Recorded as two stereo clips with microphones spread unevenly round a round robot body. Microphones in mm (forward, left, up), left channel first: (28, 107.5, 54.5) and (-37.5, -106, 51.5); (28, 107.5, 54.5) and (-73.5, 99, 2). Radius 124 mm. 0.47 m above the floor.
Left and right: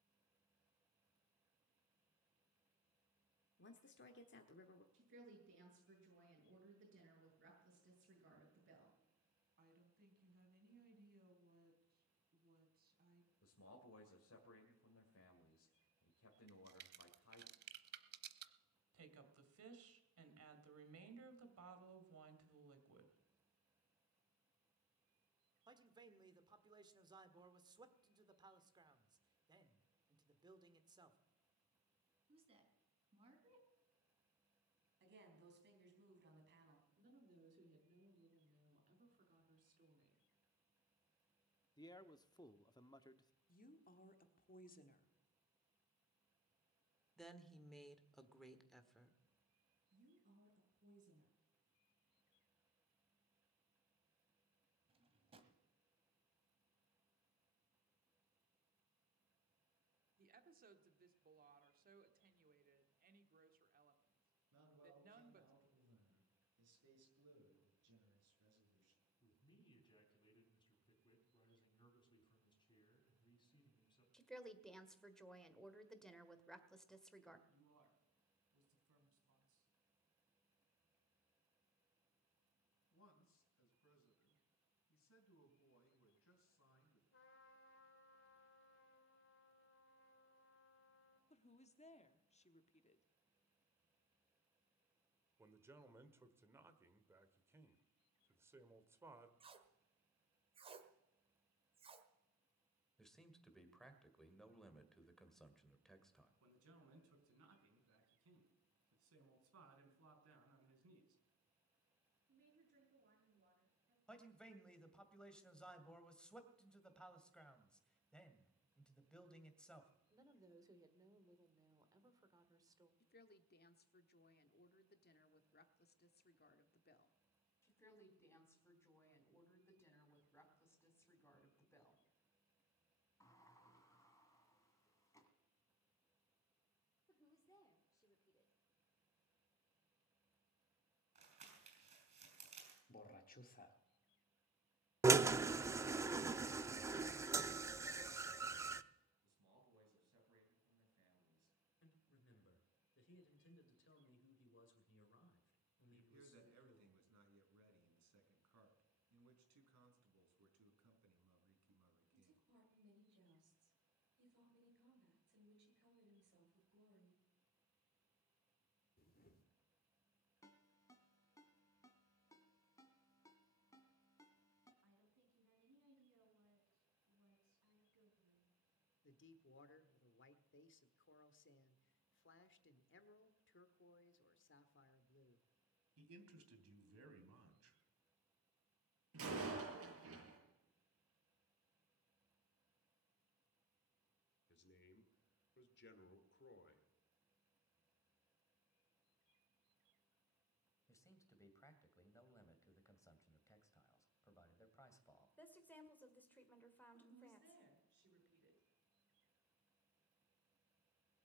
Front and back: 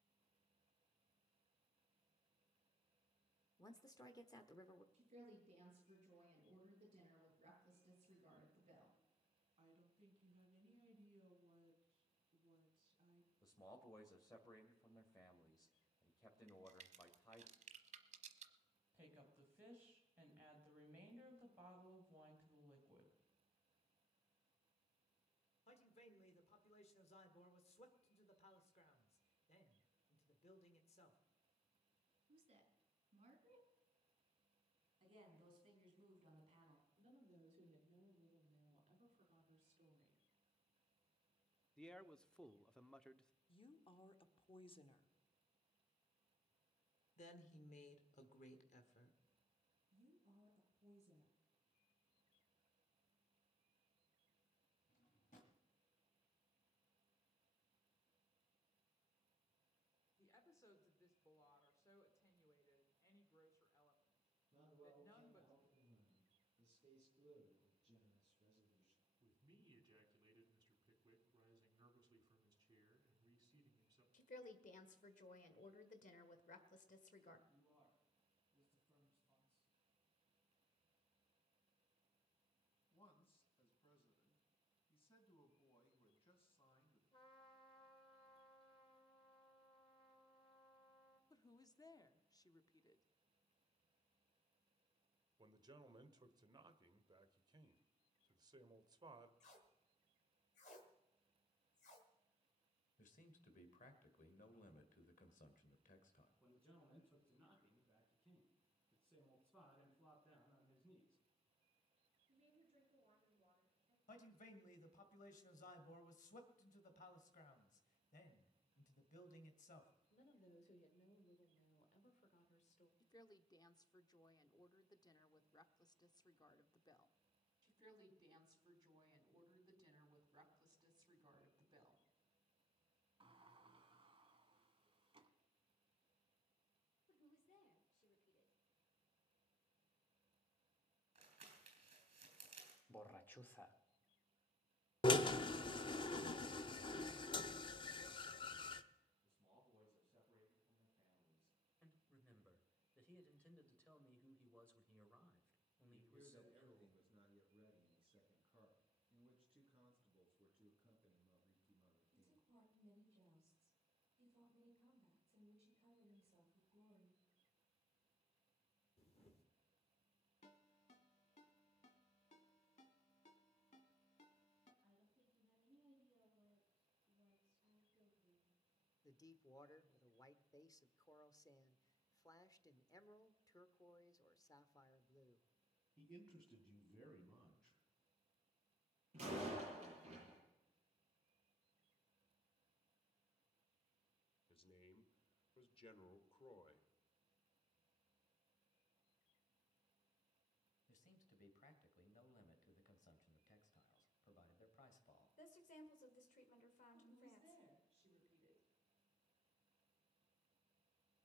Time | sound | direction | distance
3.6 | a woman speaking | 75° left | 1.1 m
4.9 | a woman speaking | 140° right | 7.5 m
9.6 | a woman speaking | 155° right | 4.5 m
13.4 | a man speaking | 70° left | 2 m
16.5 | a crack | 155° right | 0.8 m
18.9 | a woman speaking | 110° right | 2.5 m
25.7 | a man speaking | 40° right | 1.6 m
32.3 | a woman speaking | 175° right | 4 m
35.0 | a woman speaking | 150° right | 4.5 m
37.0 | a woman speaking | 160° right | 5.5 m
41.8 | a man speaking | 130° left | 0.8 m
43.5 | a woman speaking | 50° left | 1.4 m
47.2 | a woman speaking | 15° right | 1.5 m
49.9 | a woman speaking | 160° right | 6.5 m
54.9 | a drawer | 40° right | 1.6 m
60.2 | a woman speaking | 85° right | 1.4 m
64.5 | a man speaking | 120° right | 8 m
69.2 | a man speaking | 145° left | 3.5 m
74.1 | a woman speaking | 15° right | 1.6 m
77.5 | a man speaking | 85° right | 4.5 m
82.9 | a man speaking | 45° left | 3 m
87.1 | a trumpet | 55° left | 2 m
91.3 | a woman speaking | 80° left | 1.1 m
95.4 | a man speaking | 175° left | 1.4 m
99.4 | tape being pulled | 45° right | 1.6 m
103.0 | a man speaking | 15° right | 2 m
106.4 | a man speaking | 85° right | 4.5 m
112.3 | a woman speaking | 150° right | 6.5 m
114.1 | a man speaking | 15° right | 2 m
120.1 | a woman speaking | 35° right | 1.9 m
123.0 | a woman speaking | 75° left | 1.2 m
127.6 | a woman speaking | 155° left | 3.5 m
133.2 | a sliding door | 150° left | 2.0 m
137.1 | a woman speaking | straight ahead | 1.7 m
141.2 | crumpling | 165° right | 5.5 m
142.9 | a man speaking | 100° left | 1.3 m
145.0 | a drill | 45° right | 0.7 m
149.2 | a man speaking | 105° right | 9.5 m
151.8 | a man speaking | 95° left | 2.5 m
155.9 | a man speaking | 95° right | 4 m
162.1 | a woman speaking | 150° right | 9 m
169.0 | a camera shutter | 40° left | 2 m
170.4 | a ringtone | 5° right | 1.6 m
174.8 | a woman speaking | 110° right | 4.5 m
179.0 | a man speaking | 75° left | 1.3 m
186.0 | a man speaking | 90° right | 3 m
189.1 | a door slam | 135° right | 8.5 m
194.5 | a man speaking | 50° left | 1.8 m
200.9 | a man speaking | 5° right | 2 m
205.4 | a woman speaking | 10° right | 2 m
206.9 | a woman speaking | 150° right | 8 m